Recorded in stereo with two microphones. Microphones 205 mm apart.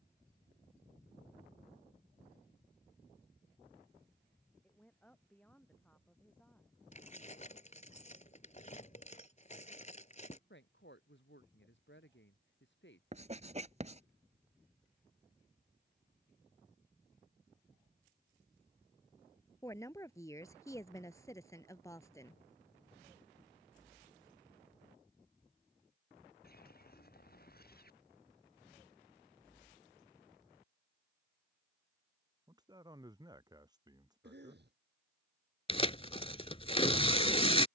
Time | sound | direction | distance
4.6 | a woman speaking | 5° left (ahead or behind) | ?
6.9 | keys jangling | 35° left (ahead or behind) | ?
10.5 | a woman speaking | 65° left (ahead or behind) | ?
13.1 | writing | 35° right (ahead or behind) | ?
19.6 | a woman speaking | 15° left (ahead or behind) | ?
26.4 | a whoosh | 50° left (ahead or behind) | ?
32.5 | a man speaking | 20° right (ahead or behind) | ?
34.2 | a cough | 55° right (ahead or behind) | ?
35.7 | tearing paper | 30° left (ahead or behind) | ?